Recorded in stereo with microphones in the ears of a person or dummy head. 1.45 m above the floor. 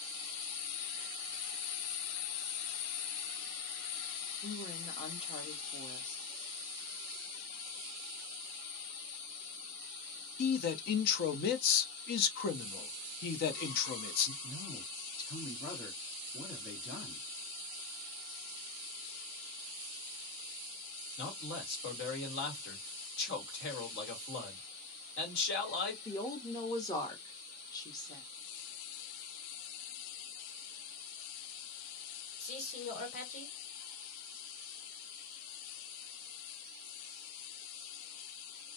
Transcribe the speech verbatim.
We were in the uncharted forest. He that intromits is criminal. He that intromits... No, tell me, brother, what have they done? Not less barbarian laughter choked Harold like a flood. And shall I... The old Noah's Ark, she said. Si, Signor Apache?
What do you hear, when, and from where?
4.4 s a woman speaking: 35° left (ahead or behind), 0.9 m
10.4 s a man speaking: 60° left (ahead or behind), 0.7 m
14.4 s a man speaking: 65° left (ahead or behind), 1.4 m
21.2 s a man speaking: 60° left (ahead or behind), 1.4 m
26.1 s a woman speaking: 20° left (ahead or behind), 0.9 m
32.4 s a man speaking: 55° left (ahead or behind), 1.5 m